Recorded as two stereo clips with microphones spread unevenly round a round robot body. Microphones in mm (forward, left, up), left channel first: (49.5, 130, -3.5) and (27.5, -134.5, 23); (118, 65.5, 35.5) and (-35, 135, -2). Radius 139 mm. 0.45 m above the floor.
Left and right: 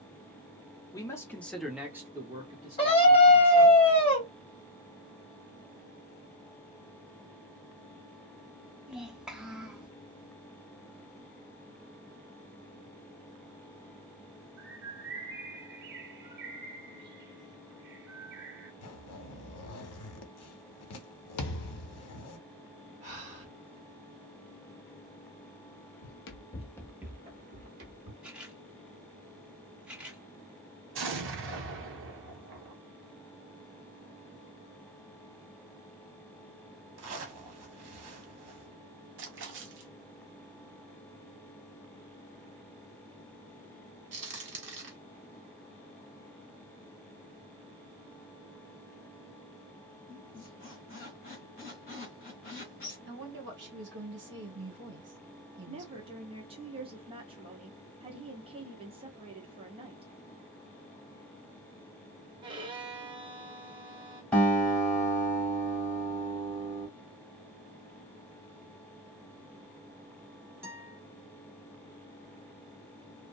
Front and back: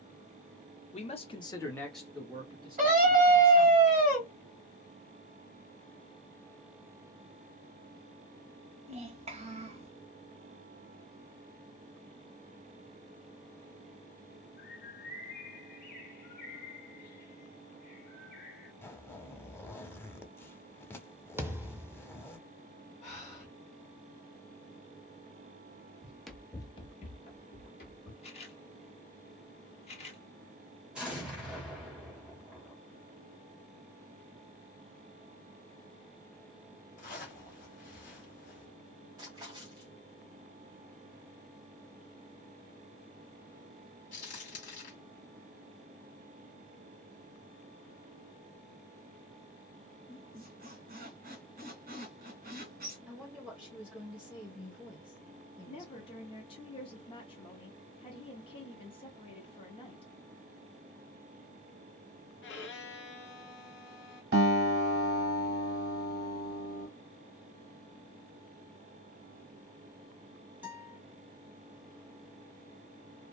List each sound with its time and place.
0.9 s a man speaking: 20° left, 0.9 m; by 3.8 s 165° right, 1.6 m
2.8 s a scream: 150° left, 1.7 m
8.9 s a child speaking: 175° left, 0.6 m
14.6 s a bird: 55° right, 0.8 m
18.8 s a zipper: 50° left, 0.7 m
21.4 s a thud: 70° left, 0.8 m
23.0 s breathing: 50° right, 1.3 m
26.0 s running footsteps: 65° left, 0.6 m; by 28.1 s 55° right, 1.1 m
28.2 s a camera shutter: straight ahead, 0.9 m
30.9 s an explosion: 130° right, 0.7 m
37.0 s a zipper: 75° right, 1.0 m
39.2 s a splash: 145° right, 0.7 m
44.1 s a crack: 70° right, 1.2 m
50.1 s a squeak: 145° left, 1.6 m
53.1 s a woman speaking: 135° right, 1.1 m
55.7 s a woman speaking: 50° right, 0.8 m
62.4 s a violin: 20° right, 0.8 m
64.3 s a guitar: 170° left, 1.3 m
70.6 s a guitar: 175° right, 1.1 m